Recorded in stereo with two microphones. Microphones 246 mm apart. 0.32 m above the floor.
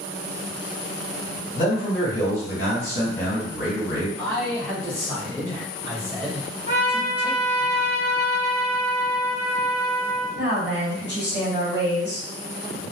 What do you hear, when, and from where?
1.5 s a man speaking: 40° left (ahead or behind), 1.7 m
4.2 s a man speaking: 10° left (ahead or behind), 1.0 m
6.7 s a trumpet: 55° left (ahead or behind), 1.7 m
10.4 s a woman speaking: 40° left (ahead or behind), 1.9 m